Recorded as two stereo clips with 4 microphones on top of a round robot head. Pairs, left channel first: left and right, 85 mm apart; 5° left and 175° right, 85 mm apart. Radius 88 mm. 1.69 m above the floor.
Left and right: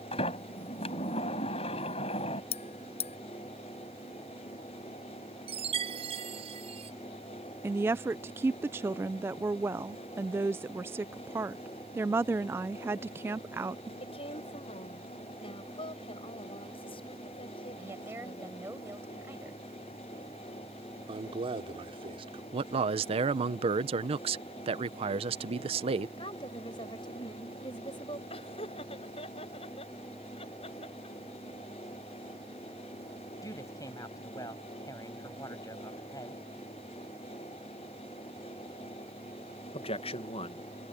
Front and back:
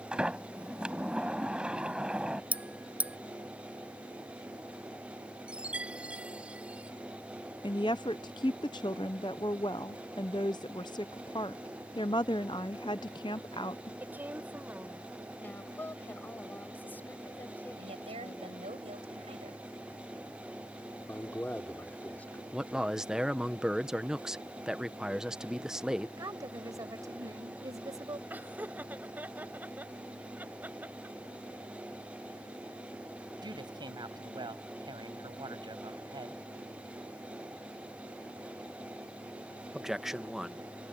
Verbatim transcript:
In the effort to keep the children that were well and those that were sick apart, their mother and I had to camp out. It came from home. Now, Quill had all along suspected that he would get there with no guilt either. I'm glad that I faced it. What law is there among birds or nooks that requires us to be the slave? God delivers over to whom his visible... Edith came out to the well, carrying her water jug on her head. Objection one.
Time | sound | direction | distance
0.1 | a sliding door | 105° left | ?
2.5 | a bell | 110° left | ?
5.5 | a chime | 95° right | ?
7.6 | a woman speaking | 45° right | ?
14.0 | a woman speaking | 115° left | ?
15.4 | a woman speaking | 70° left | ?
17.8 | a woman speaking | 160° right | ?
21.1 | a man speaking | 75° right | ?
22.5 | a man speaking | 90° right | ?
26.2 | a woman speaking | 135° left | ?
28.3 | laughter | 115° left | ?
33.4 | a woman speaking | 150° left | ?
39.7 | a man speaking | 100° left | ?